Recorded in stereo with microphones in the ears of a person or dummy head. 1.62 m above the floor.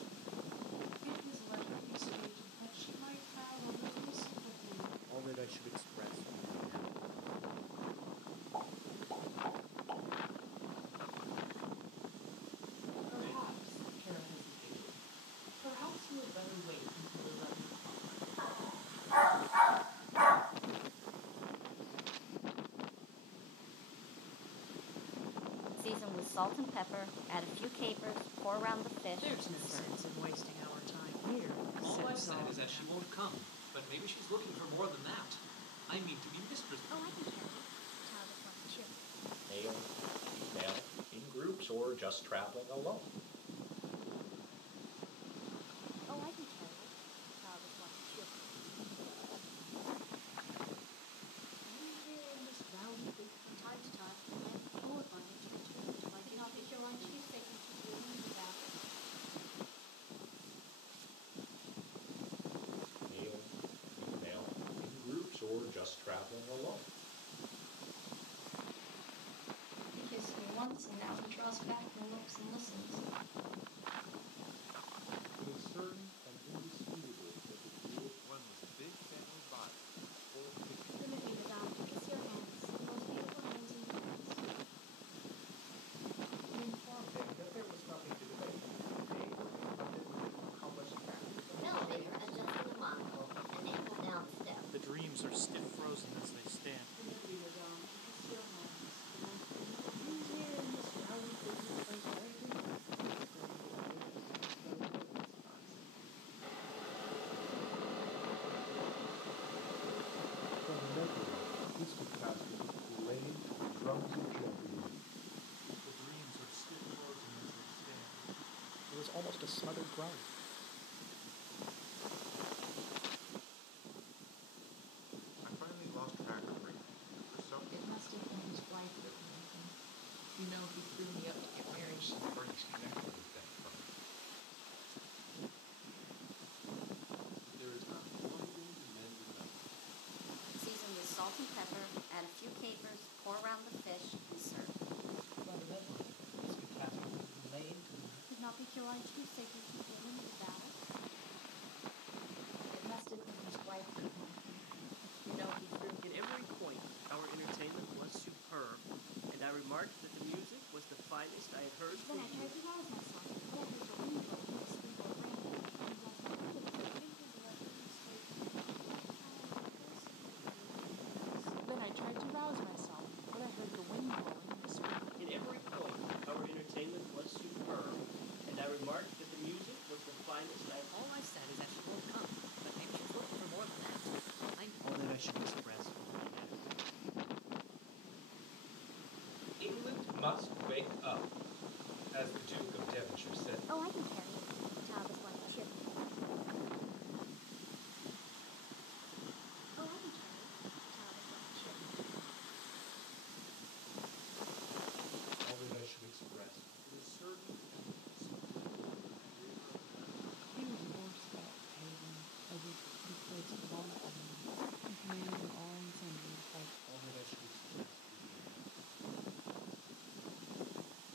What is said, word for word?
All that I should express. Perhaps, Kara hesitated. Perhaps you had better wait until eleven o'clock. Season with salt and pepper, add a few capers, pour around the fish. There's no sense in wasting our time here. All I've said is that she won't come, but maybe she's looking for more than that. I mean to be mistress. Oh, I can tell. How this one's true. Male, female, in groups, or just traveling alone. Oh, I can tell you how this one's true. In this valley, from time to time, all of my nature to my not be sure on Tuesday to do about it. Male, female, in groups, or just traveling alone. He kissed me once, and now he draws back and looks and listens. It is certain and indisputable that the dwarf one was a big family body, full of pictures. Permit me, madame, to kiss your hands, the most beautiful hands in France. We informed him that there was nothing to debate. They were confronted with an accomplished fact. No, they are adjusting the monocle, and they pull down the step. The dreams are stiff frozen as they stand. Permit me, madame, to kiss your hands, the most beautiful hands here in this valley business place every day. This catastrophe delayed the drums of jeopardy. The dreams are still frozen as they stand. It was almost a smothered groan. I finally lost track of Rick. For some it must have been his wife that made him. You know, he threw me up to get married. Some parties connected with that firm. There is not one thing to mend another. Season with salt and pepper, add a few capers, pour around the fish, and serve. Fundamentally, this catastrophe is delayed to could not be July Tuesday to keep women in the ballot. It must have been his wife. You know, he threw at every point. Our entertainment was superb, and I remarked that the music was the finest I had heard for years. Then I tried to rouse myself. What was the wind blowing this week or rain? And just the Then I tried to rouse myself, but I heard the wind blowing in the street. At every point, our entertainment was superb, and I remarked that the music was the finest I... All I said is that she won't come, but maybe she's looking for more than that. I know. All that I should express for my next. England must wake up, as the Duke of Devonshire said. Oh, I can carry it. The child is like a chip. Oh, I can carry it. All that I should express is certain and he was divorced about Hayden as if he placed the ball at him, and commanding all and sundry like all that I should express.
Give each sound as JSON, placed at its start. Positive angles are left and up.
{"t": 1.0, "sound": "a woman speaking", "side_deg": -80, "distance_m": 2.5}
{"t": 5.1, "sound": "a man speaking", "side_deg": -35, "distance_m": 0.5}
{"t": 8.5, "sound": "a pop", "side_deg": 0, "distance_m": 3.0}
{"t": 13.1, "sound": "a woman speaking", "side_deg": -20, "distance_m": 7.0}
{"t": 18.4, "sound": "a dog barking", "side_deg": -30, "distance_m": 2.5}
{"t": 25.8, "sound": "a woman speaking", "side_deg": 10, "distance_m": 0.8}
{"t": 29.2, "sound": "a woman speaking", "side_deg": 40, "distance_m": 1.1}
{"t": 31.8, "sound": "a man speaking", "side_deg": -80, "distance_m": 2.5}
{"t": 36.9, "sound": "a woman speaking", "side_deg": 55, "distance_m": 0.8}
{"t": 39.5, "sound": "a man speaking", "side_deg": -10, "distance_m": 2.5}
{"t": 46.1, "sound": "a woman speaking", "side_deg": -10, "distance_m": 0.7}
{"t": 51.7, "sound": "a woman speaking", "side_deg": 20, "distance_m": 1.2}
{"t": 53.5, "sound": "a woman speaking", "side_deg": -85, "distance_m": 2.0}
{"t": 56.2, "sound": "a woman speaking", "side_deg": -50, "distance_m": 4.5}
{"t": 63.1, "sound": "a man speaking", "side_deg": -15, "distance_m": 5.5}
{"t": 70.0, "sound": "a woman speaking", "side_deg": -50, "distance_m": 5.0}
{"t": 75.4, "sound": "a man speaking", "side_deg": -20, "distance_m": 1.1}
{"t": 78.2, "sound": "a man speaking", "side_deg": 40, "distance_m": 0.9}
{"t": 81.0, "sound": "a woman speaking", "side_deg": -30, "distance_m": 1.7}
{"t": 86.5, "sound": "a man speaking", "side_deg": -10, "distance_m": 2.5}
{"t": 91.5, "sound": "a woman speaking", "side_deg": -30, "distance_m": 7.0}
{"t": 94.7, "sound": "a man speaking", "side_deg": -50, "distance_m": 0.6}
{"t": 97.0, "sound": "a woman speaking", "side_deg": -15, "distance_m": 5.5}
{"t": 99.9, "sound": "a woman speaking", "side_deg": -15, "distance_m": 2.0}
{"t": 106.4, "sound": "boiling", "side_deg": -5, "distance_m": 2.5}
{"t": 110.7, "sound": "a man speaking", "side_deg": 15, "distance_m": 1.1}
{"t": 115.8, "sound": "a man speaking", "side_deg": -35, "distance_m": 1.0}
{"t": 118.9, "sound": "a man speaking", "side_deg": 5, "distance_m": 0.7}
{"t": 125.4, "sound": "a man speaking", "side_deg": 65, "distance_m": 1.4}
{"t": 127.7, "sound": "a woman speaking", "side_deg": -50, "distance_m": 1.6}
{"t": 131.7, "sound": "a man speaking", "side_deg": -45, "distance_m": 4.5}
{"t": 137.4, "sound": "a man speaking", "side_deg": -25, "distance_m": 3.0}
{"t": 140.6, "sound": "a woman speaking", "side_deg": 60, "distance_m": 1.3}
{"t": 145.5, "sound": "a man speaking", "side_deg": -30, "distance_m": 8.5}
{"t": 148.3, "sound": "a woman speaking", "side_deg": 65, "distance_m": 1.2}
{"t": 152.7, "sound": "a woman speaking", "side_deg": -10, "distance_m": 4.0}
{"t": 156.0, "sound": "a man speaking", "side_deg": -60, "distance_m": 0.7}
{"t": 162.1, "sound": "a woman speaking", "side_deg": 35, "distance_m": 1.6}
{"t": 167.0, "sound": "a woman speaking", "side_deg": 50, "distance_m": 1.4}
{"t": 171.7, "sound": "a woman speaking", "side_deg": -20, "distance_m": 0.6}
{"t": 175.2, "sound": "a man speaking", "side_deg": -35, "distance_m": 3.5}
{"t": 180.9, "sound": "a man speaking", "side_deg": -40, "distance_m": 0.7}
{"t": 184.8, "sound": "a man speaking", "side_deg": -75, "distance_m": 1.3}
{"t": 189.6, "sound": "a man speaking", "side_deg": -40, "distance_m": 8.5}
{"t": 193.7, "sound": "a woman speaking", "side_deg": -15, "distance_m": 0.5}
{"t": 199.8, "sound": "a woman speaking", "side_deg": -60, "distance_m": 2.5}
{"t": 205.4, "sound": "a man speaking", "side_deg": -40, "distance_m": 6.0}
{"t": 206.8, "sound": "a man speaking", "side_deg": -50, "distance_m": 1.5}
{"t": 210.6, "sound": "a woman speaking", "side_deg": -5, "distance_m": 1.0}
{"t": 216.9, "sound": "a man speaking", "side_deg": -35, "distance_m": 3.5}